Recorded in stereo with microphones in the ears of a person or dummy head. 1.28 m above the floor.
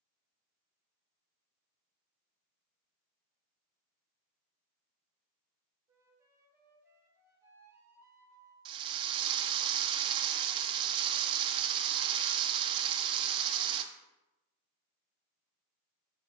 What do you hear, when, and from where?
5.9 s a flute: 20° right (ahead or behind), 1.8 m
8.7 s a drill: 30° right (ahead or behind), 0.7 m